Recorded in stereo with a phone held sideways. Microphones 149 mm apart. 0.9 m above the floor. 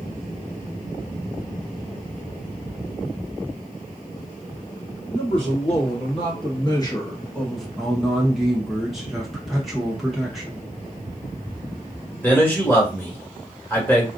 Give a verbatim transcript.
Numbers alone are not the measure of how non-game birds have perpetual protection. Then as you love me, I beg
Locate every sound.
5.1 s a man speaking: 45° left (ahead or behind), 2 m; by 7.7 s centre (ahead or behind), 0.9 m
7.8 s a man speaking: centre (ahead or behind), 0.8 m
12.2 s a man speaking: 15° left (ahead or behind), 1.8 m